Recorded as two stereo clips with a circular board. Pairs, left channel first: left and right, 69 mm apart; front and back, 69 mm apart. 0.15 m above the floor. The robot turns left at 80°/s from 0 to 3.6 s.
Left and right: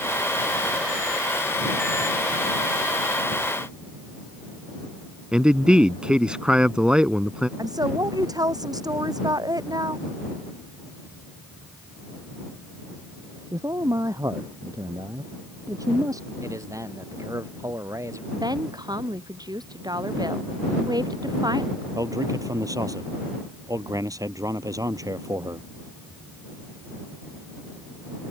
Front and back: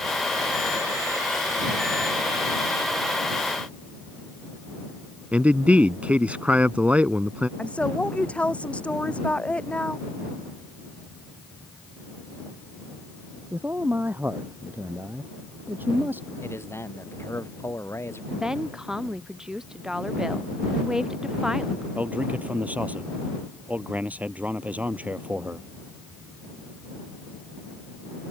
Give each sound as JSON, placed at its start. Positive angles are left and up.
{"t": 5.3, "sound": "a man speaking", "azimuth_deg": -145}
{"t": 7.6, "sound": "a woman speaking", "azimuth_deg": -75}
{"t": 13.5, "sound": "a man speaking", "azimuth_deg": -120}
{"t": 16.4, "sound": "a man speaking", "azimuth_deg": -50}
{"t": 18.3, "sound": "a woman speaking", "azimuth_deg": -100}
{"t": 21.9, "sound": "a man speaking", "azimuth_deg": -115}